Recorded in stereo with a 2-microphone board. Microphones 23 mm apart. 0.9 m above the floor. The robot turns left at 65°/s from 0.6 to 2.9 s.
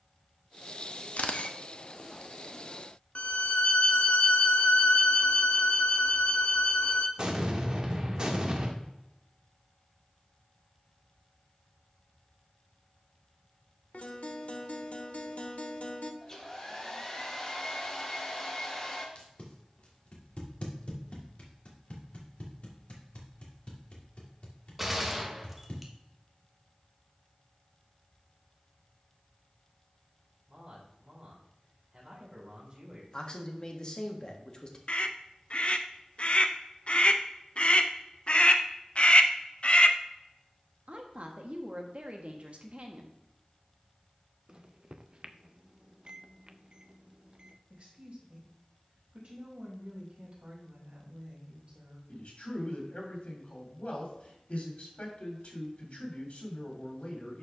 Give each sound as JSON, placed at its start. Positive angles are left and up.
{"t": 1.2, "sound": "a camera shutter", "side_deg": 75, "distance_m": 0.9}
{"t": 3.1, "sound": "a violin", "side_deg": 65, "distance_m": 0.7}
{"t": 7.2, "sound": "an explosion", "side_deg": -35, "distance_m": 1.2}
{"t": 13.9, "sound": "a guitar", "side_deg": 70, "distance_m": 1.0}
{"t": 16.2, "sound": "a hair dryer", "side_deg": 25, "distance_m": 1.5}
{"t": 19.1, "sound": "tape being pulled", "side_deg": 50, "distance_m": 2.0}
{"t": 24.8, "sound": "a gunshot", "side_deg": -10, "distance_m": 1.1}
{"t": 30.5, "sound": "a man speaking", "side_deg": -30, "distance_m": 4.0}
{"t": 33.1, "sound": "a man speaking", "side_deg": 35, "distance_m": 1.4}
{"t": 34.9, "sound": "a scream", "side_deg": 50, "distance_m": 0.6}
{"t": 40.9, "sound": "a woman speaking", "side_deg": -60, "distance_m": 1.4}
{"t": 44.5, "sound": "a microwave", "side_deg": -40, "distance_m": 0.5}
{"t": 47.7, "sound": "a woman speaking", "side_deg": -55, "distance_m": 4.5}
{"t": 52.1, "sound": "a man speaking", "side_deg": 65, "distance_m": 2.5}